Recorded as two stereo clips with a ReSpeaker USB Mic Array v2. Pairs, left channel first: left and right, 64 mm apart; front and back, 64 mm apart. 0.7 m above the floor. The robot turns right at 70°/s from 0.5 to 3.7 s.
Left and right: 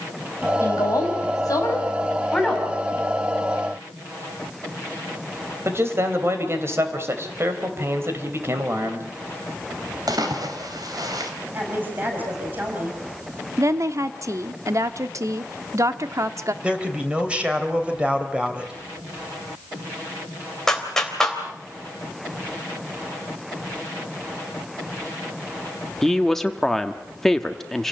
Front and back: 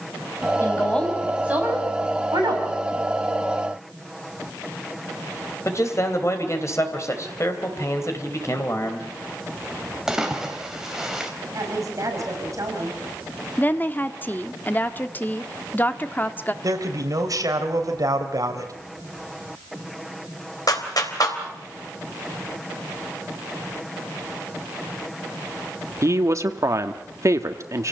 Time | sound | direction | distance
0.6 | a woman speaking | 45° left | 5 m
5.7 | a man speaking | 45° right | 3.5 m
10.1 | a splash | 100° right | 3.5 m
11.5 | a woman speaking | 150° right | 5 m
13.6 | a woman speaking | 60° right | 1.1 m
16.6 | a man speaking | 160° right | 3.5 m
20.7 | a clap | 10° left | 3.5 m
26.0 | a woman speaking | 175° left | 1.5 m